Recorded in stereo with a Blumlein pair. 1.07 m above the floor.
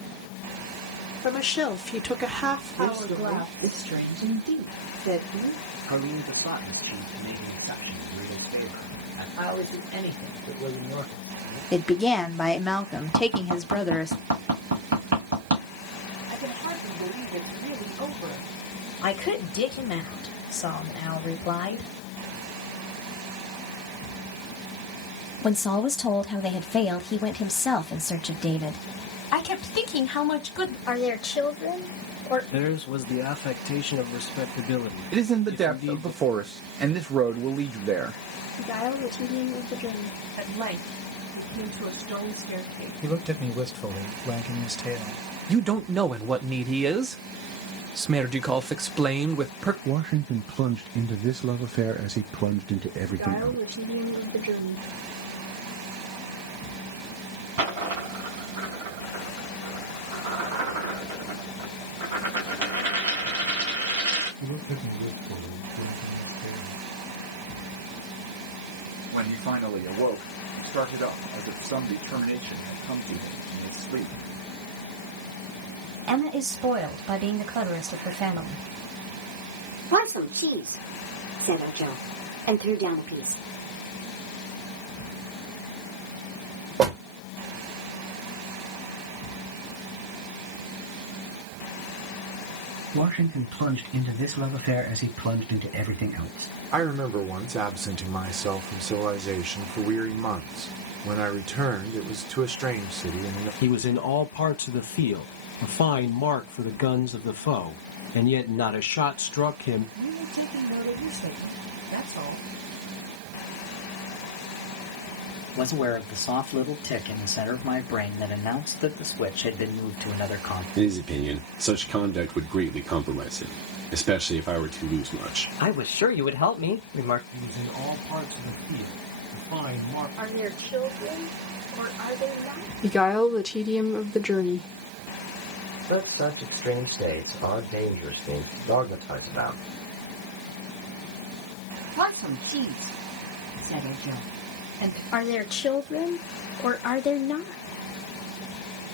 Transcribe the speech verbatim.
From a shelf he took a half-hour glass. This strange indeed, said he. Corrina's apartment achieved Canadian affection in Riddle's favor, as how it did anything but William York. It began by Malcolm taking his brother's. I can hardly believe it's really over. I could dig him out, Saul and Al replied. When Saul was told how they had failed, he went himself in search of David. I kept thinking how much good are their children, or... Theirs was the affectation of respectability. It is in the depth of the forest, and this road will lead you there. The dial was leading of the dream. At length, he came to a stone staircase. He looked at me wistfully, wagging his tail. You don't know in what need he is. Smerdukov explained with per... Washington plunged into this love affair as he plunged into everything else. The dial was leading of the dream. When he finally awoke, he started up as if some determination had come to him in his sleep. Emma is spoiled by being the cleverest of her family. Want some cheese, said Joe, and threw down a piece. Washington plunged into this love affair as he plunged into everything else. I remember once absenting myself from civilization for weary months. When I returned, it was to a strange city. And he was in all parts of the field, a fine mark for the guns of the foe, and yet not a shot struck him. We were taking note of his statement, that's all. Was aware of the soft little tick in the center of my brain that announced that the switch had been moved to another conference. In his opinion, such conduct would greatly compromise him, especially if I were to lose much. I was sure you would help me, remarked. He was in all parts of the field. A fine mark. Are there children, or are they not? Beguile the tedium of the journey. Such such a strange states are dangerous things to dogmatize about. Want some cheese, said Joe. And are there children, or are there not?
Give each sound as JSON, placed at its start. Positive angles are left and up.
{"t": 1.2, "sound": "a woman speaking", "azimuth_deg": 50, "distance_m": 1.2}
{"t": 2.8, "sound": "a woman speaking", "azimuth_deg": -65, "distance_m": 1.3}
{"t": 5.9, "sound": "a man speaking", "azimuth_deg": -70, "distance_m": 3.0}
{"t": 9.4, "sound": "a man speaking", "azimuth_deg": -70, "distance_m": 1.9}
{"t": 11.7, "sound": "a woman speaking", "azimuth_deg": 10, "distance_m": 0.7}
{"t": 13.1, "sound": "tapping", "azimuth_deg": -70, "distance_m": 3.0}
{"t": 16.3, "sound": "a woman speaking", "azimuth_deg": -70, "distance_m": 2.5}
{"t": 19.0, "sound": "a woman speaking", "azimuth_deg": 45, "distance_m": 1.4}
{"t": 25.4, "sound": "a woman speaking", "azimuth_deg": 15, "distance_m": 1.1}
{"t": 29.3, "sound": "a woman speaking", "azimuth_deg": 45, "distance_m": 1.5}
{"t": 30.9, "sound": "a woman speaking", "azimuth_deg": 35, "distance_m": 1.1}
{"t": 32.5, "sound": "a man speaking", "azimuth_deg": 50, "distance_m": 0.7}
{"t": 35.1, "sound": "a man speaking", "azimuth_deg": -30, "distance_m": 0.5}
{"t": 38.6, "sound": "a woman speaking", "azimuth_deg": 35, "distance_m": 0.9}
{"t": 40.4, "sound": "a woman speaking", "azimuth_deg": -60, "distance_m": 2.0}
{"t": 43.0, "sound": "a man speaking", "azimuth_deg": -10, "distance_m": 1.0}
{"t": 45.5, "sound": "a man speaking", "azimuth_deg": -20, "distance_m": 0.6}
{"t": 49.9, "sound": "a man speaking", "azimuth_deg": -40, "distance_m": 0.5}
{"t": 53.1, "sound": "a woman speaking", "azimuth_deg": -70, "distance_m": 3.0}
{"t": 57.6, "sound": "a dropped coin", "azimuth_deg": -60, "distance_m": 2.0}
{"t": 64.4, "sound": "a man speaking", "azimuth_deg": -65, "distance_m": 2.5}
{"t": 69.1, "sound": "a man speaking", "azimuth_deg": -60, "distance_m": 1.0}
{"t": 76.1, "sound": "a woman speaking", "azimuth_deg": -40, "distance_m": 1.3}
{"t": 79.9, "sound": "a woman speaking", "azimuth_deg": -65, "distance_m": 1.4}
{"t": 86.8, "sound": "a door slam", "azimuth_deg": -30, "distance_m": 1.1}
{"t": 92.9, "sound": "a man speaking", "azimuth_deg": -55, "distance_m": 1.9}
{"t": 96.7, "sound": "a man speaking", "azimuth_deg": -30, "distance_m": 1.0}
{"t": 103.6, "sound": "a man speaking", "azimuth_deg": 60, "distance_m": 0.7}
{"t": 110.0, "sound": "a man speaking", "azimuth_deg": -65, "distance_m": 1.2}
{"t": 115.6, "sound": "a man speaking", "azimuth_deg": 55, "distance_m": 1.0}
{"t": 120.8, "sound": "a man speaking", "azimuth_deg": -30, "distance_m": 0.8}
{"t": 125.6, "sound": "a man speaking", "azimuth_deg": 65, "distance_m": 0.7}
{"t": 127.3, "sound": "a man speaking", "azimuth_deg": -55, "distance_m": 1.9}
{"t": 130.2, "sound": "a woman speaking", "azimuth_deg": -45, "distance_m": 1.3}
{"t": 132.8, "sound": "a woman speaking", "azimuth_deg": 5, "distance_m": 0.8}
{"t": 135.9, "sound": "a man speaking", "azimuth_deg": -65, "distance_m": 2.0}
{"t": 142.0, "sound": "a woman speaking", "azimuth_deg": -65, "distance_m": 2.5}
{"t": 145.1, "sound": "a woman speaking", "azimuth_deg": 40, "distance_m": 0.8}